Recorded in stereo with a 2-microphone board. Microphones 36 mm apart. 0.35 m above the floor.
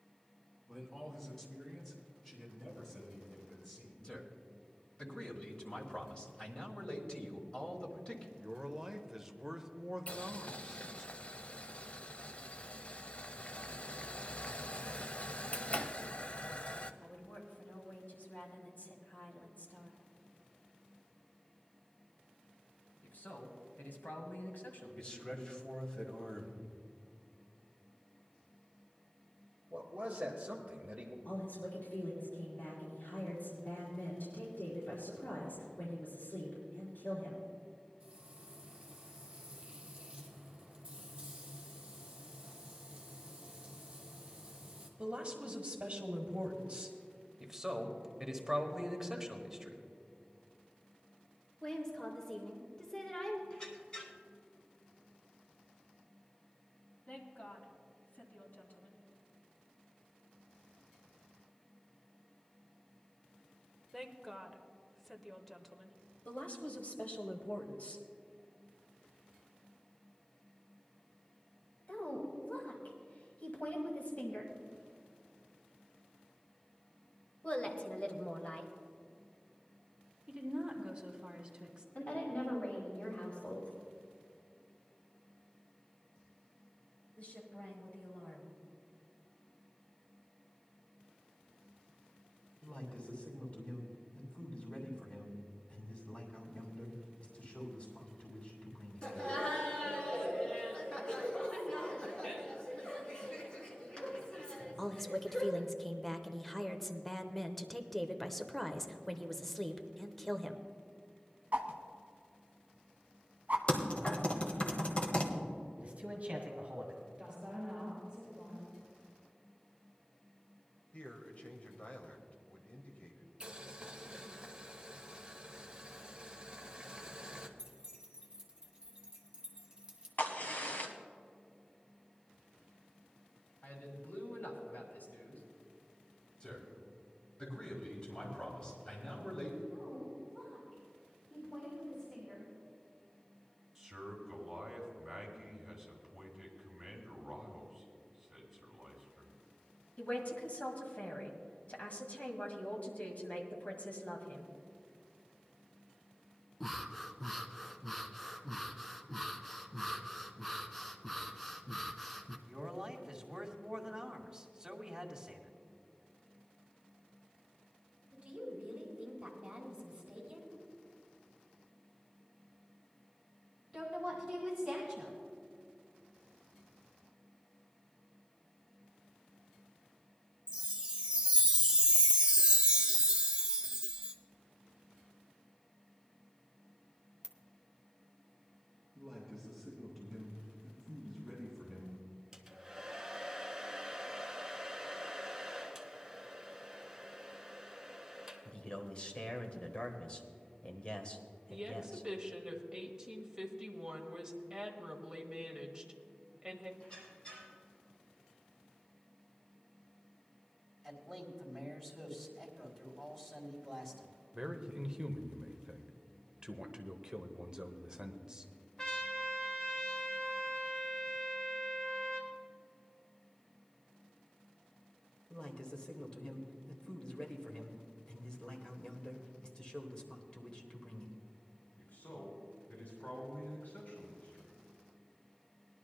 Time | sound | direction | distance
0.7 | a man speaking | 5° left (ahead or behind) | 2 m
4.0 | a man speaking | 30° left (ahead or behind) | 1.9 m
8.4 | a man speaking | 10° right (ahead or behind) | 0.9 m
10.1 | boiling | 40° left (ahead or behind) | 0.5 m
17.0 | a woman speaking | 60° left (ahead or behind) | 2.5 m
23.0 | a man speaking | 60° left (ahead or behind) | 1.9 m
25.0 | a man speaking | 30° left (ahead or behind) | 1.9 m
29.7 | a man speaking | 35° right (ahead or behind) | 1.2 m
31.2 | a woman speaking | 80° left | 5 m
38.0 | frying | 25° right (ahead or behind) | 2.5 m
45.0 | a woman speaking | 35° right (ahead or behind) | 2 m
47.4 | a man speaking | 10° right (ahead or behind) | 1.5 m
51.6 | a woman speaking | 20° left (ahead or behind) | 1.3 m
53.5 | a squeak | 30° left (ahead or behind) | 1.5 m
57.1 | a woman speaking | 65° left (ahead or behind) | 2.5 m
63.9 | a woman speaking | 5° left (ahead or behind) | 0.9 m
66.2 | a woman speaking | 45° left (ahead or behind) | 1.7 m
71.9 | a woman speaking | 45° left (ahead or behind) | 1.8 m
77.4 | a woman speaking | 40° left (ahead or behind) | 1.4 m
80.3 | a woman speaking | 20° right (ahead or behind) | 1.5 m
82.0 | a woman speaking | 50° left (ahead or behind) | 2.5 m
87.2 | a woman speaking | 45° left (ahead or behind) | 5 m
92.6 | a man speaking | 40° left (ahead or behind) | 2.5 m
99.0 | laughter | 30° left (ahead or behind) | 3.5 m
104.8 | a woman speaking | 5° left (ahead or behind) | 0.8 m
111.5 | a whoosh | 50° right (ahead or behind) | 0.9 m
113.7 | typing on a keyboard | 40° left (ahead or behind) | 1.6 m
115.8 | a man speaking | 45° right (ahead or behind) | 2 m
117.2 | a woman speaking | 15° right (ahead or behind) | 5 m
120.9 | a man speaking | 45° left (ahead or behind) | 1.3 m
123.4 | boiling | 25° right (ahead or behind) | 1.0 m
127.6 | keys jangling | 20° right (ahead or behind) | 1.9 m
130.2 | a crack | 60° left (ahead or behind) | 1.4 m
133.6 | a man speaking | 65° left (ahead or behind) | 3.5 m
136.4 | a man speaking | 30° left (ahead or behind) | 2.5 m
139.7 | a woman speaking | 10° left (ahead or behind) | 3.5 m
143.8 | a man speaking | 5° right (ahead or behind) | 3.5 m
150.0 | a man speaking | 45° left (ahead or behind) | 1.9 m
156.6 | breathing | 5° left (ahead or behind) | 0.9 m
162.5 | a man speaking | 15° right (ahead or behind) | 2 m
168.1 | a woman speaking | 25° right (ahead or behind) | 3 m
173.7 | a woman speaking | 5° right (ahead or behind) | 2.0 m
180.5 | a chime | 25° right (ahead or behind) | 0.9 m
187.2 | a ringtone | 30° right (ahead or behind) | 1.0 m
188.9 | a man speaking | centre (ahead or behind) | 3.5 m
192.3 | a hair dryer | 15° right (ahead or behind) | 1.2 m
198.4 | a man speaking | 30° left (ahead or behind) | 1.2 m
201.5 | a woman speaking | 20° right (ahead or behind) | 1.6 m
206.8 | a squeak | 30° left (ahead or behind) | 4 m
210.8 | a man speaking | 10° left (ahead or behind) | 2 m
214.3 | a man speaking | 20° right (ahead or behind) | 0.9 m
218.8 | a trumpet | 25° left (ahead or behind) | 2.0 m
225.3 | a man speaking | 25° left (ahead or behind) | 1.5 m
231.8 | a man speaking | 65° left (ahead or behind) | 3 m